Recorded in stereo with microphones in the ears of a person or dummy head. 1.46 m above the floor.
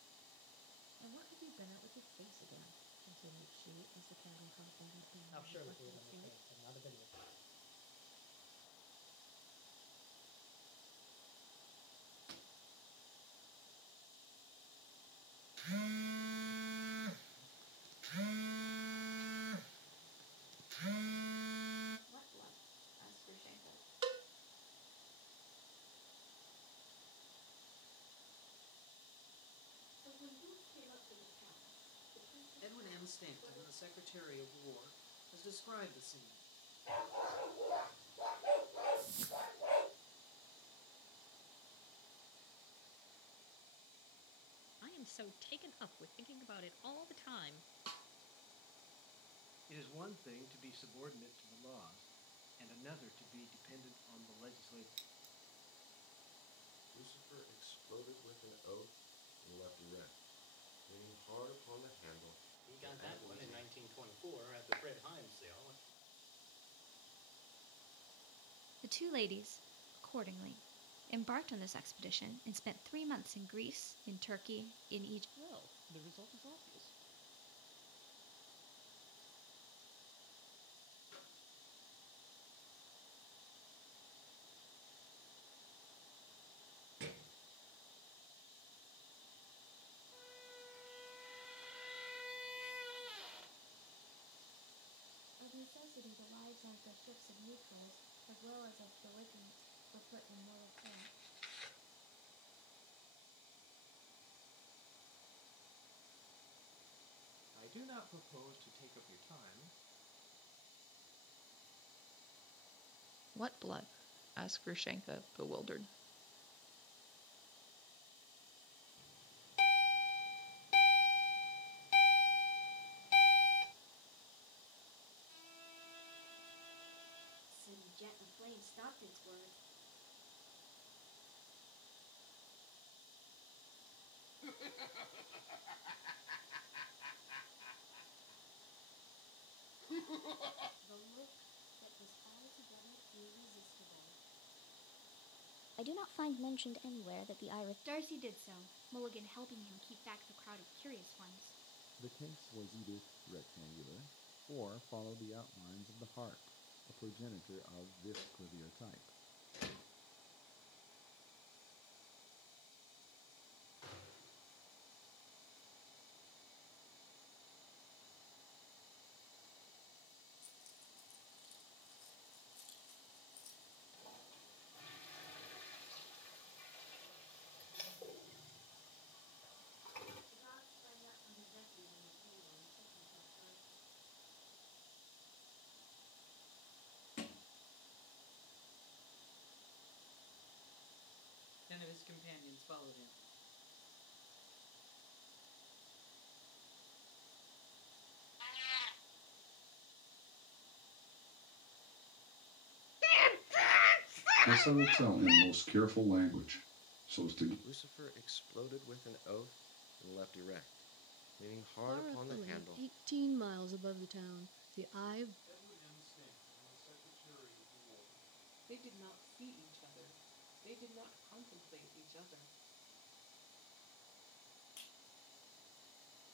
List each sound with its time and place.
1.0 s a woman speaking: 80° right, 1.1 m
5.3 s a man speaking: 45° left (ahead or behind), 1.6 m
7.1 s knocking: 30° left (ahead or behind), 7 m
12.3 s a pop: 60° right (ahead or behind), 1.8 m
15.6 s a phone buzzing: 65° right (ahead or behind), 1.2 m
22.1 s a woman speaking: 30° left (ahead or behind), 4 m
24.0 s a cowbell: 25° right (ahead or behind), 0.8 m
30.0 s a woman speaking: 30° left (ahead or behind), 7 m
32.6 s a man speaking: 80° left, 3 m
36.9 s a dog barking: 20° left (ahead or behind), 7 m
39.0 s a whoosh: 30° right (ahead or behind), 1.0 m
44.8 s a woman speaking: 50° left (ahead or behind), 0.7 m
47.9 s a snare drum: 80° right, 1.7 m
49.7 s a man speaking: centre (ahead or behind), 2.0 m
55.0 s scissors: 35° right (ahead or behind), 2.0 m
56.9 s a man speaking: 70° left (ahead or behind), 3.5 m
62.7 s a man speaking: 10° right (ahead or behind), 5 m
64.7 s a clap: 30° right (ahead or behind), 1.0 m
68.8 s a woman speaking: 65° right (ahead or behind), 0.6 m
75.4 s a woman speaking: 30° right (ahead or behind), 0.7 m
81.1 s a microwave: 80° left, 2.5 m
87.0 s a thud: 55° right (ahead or behind), 2.5 m
90.1 s a squeak: 5° right (ahead or behind), 1.4 m
95.4 s a woman speaking: 60° right (ahead or behind), 1.6 m
100.8 s tearing paper: 5° left (ahead or behind), 4 m
107.5 s a man speaking: 25° right (ahead or behind), 1.7 m
113.3 s a woman speaking: 5° right (ahead or behind), 0.6 m
119.0 s a bell: 45° left (ahead or behind), 3.5 m
125.3 s a violin: 10° left (ahead or behind), 5.5 m
127.5 s a woman speaking: 65° right (ahead or behind), 2.5 m
134.4 s laughter: 25° left (ahead or behind), 1.2 m
140.8 s a woman speaking: 80° left, 2.5 m
145.8 s a woman speaking: 35° left (ahead or behind), 0.5 m
147.8 s a woman speaking: 10° right (ahead or behind), 0.9 m
152.0 s a man speaking: 20° left (ahead or behind), 0.6 m
158.1 s a microwave: 70° left (ahead or behind), 2.0 m
163.8 s a gunshot: 25° left (ahead or behind), 5.5 m
170.4 s keys jangling: 40° left (ahead or behind), 3 m
173.9 s a toilet flushing: 10° left (ahead or behind), 5.5 m
180.3 s a woman speaking: 30° left (ahead or behind), 7 m
187.2 s a thud: 35° left (ahead or behind), 1.1 m
191.7 s a man speaking: 75° left (ahead or behind), 2.5 m
198.4 s a cat meowing: 30° left (ahead or behind), 1.4 m
203.0 s a scream: 70° left (ahead or behind), 1.0 m
204.4 s a man speaking: 40° right (ahead or behind), 3 m
207.6 s a man speaking: 60° left (ahead or behind), 0.8 m
211.9 s a woman speaking: 65° right (ahead or behind), 0.5 m
215.4 s a man speaking: 25° left (ahead or behind), 7.5 m
218.7 s a woman speaking: 20° right (ahead or behind), 4.5 m
224.8 s a clap: 55° left (ahead or behind), 4 m